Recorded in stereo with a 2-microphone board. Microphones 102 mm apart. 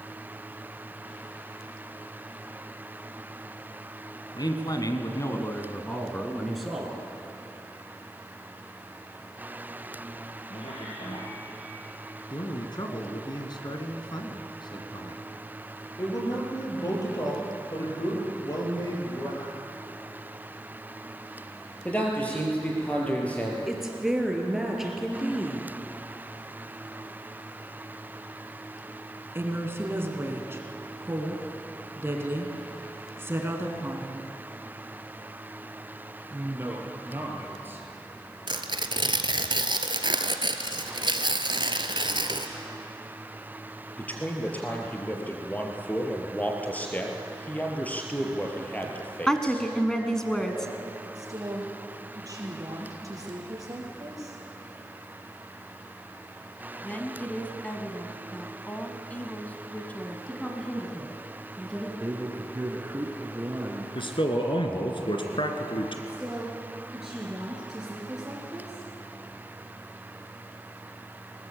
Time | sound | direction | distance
4.3 | a man speaking | 45° left (ahead or behind) | 1.9 m
10.5 | a man speaking | 65° left (ahead or behind) | 4 m
12.3 | a man speaking | 45° left (ahead or behind) | 2 m
16.0 | a man speaking | 40° left (ahead or behind) | 5.5 m
21.9 | a man speaking | 15° left (ahead or behind) | 5 m
23.7 | a woman speaking | 5° right (ahead or behind) | 3.5 m
29.4 | a woman speaking | 25° right (ahead or behind) | 2.5 m
36.3 | a man speaking | 20° right (ahead or behind) | 4 m
38.5 | tearing paper | 50° right (ahead or behind) | 1.2 m
44.0 | a man speaking | 15° left (ahead or behind) | 3 m
49.3 | a woman speaking | 5° left (ahead or behind) | 1.6 m
51.1 | a woman speaking | 35° right (ahead or behind) | 5.5 m
56.8 | a woman speaking | 15° left (ahead or behind) | 1.7 m
60.3 | a woman speaking | 5° left (ahead or behind) | 1.8 m
62.0 | a man speaking | 25° right (ahead or behind) | 2.5 m
64.0 | a man speaking | 60° left (ahead or behind) | 2.5 m
66.1 | a woman speaking | 5° right (ahead or behind) | 3.5 m